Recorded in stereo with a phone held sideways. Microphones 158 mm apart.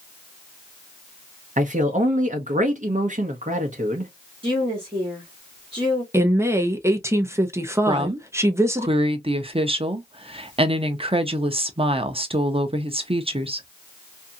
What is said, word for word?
I feel only a great emotion of gratitude. June is here. June. In May eighteen fifty-five, From? she visited, queried the official, and an incredulous smile stole over his features.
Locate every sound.
1.6 s a man speaking: 50° right (ahead or behind), 0.7 m
4.4 s a woman speaking: 35° right (ahead or behind), 1.4 m
6.1 s a woman speaking: 15° right (ahead or behind), 0.6 m
7.9 s a woman speaking: 35° right (ahead or behind), 0.5 m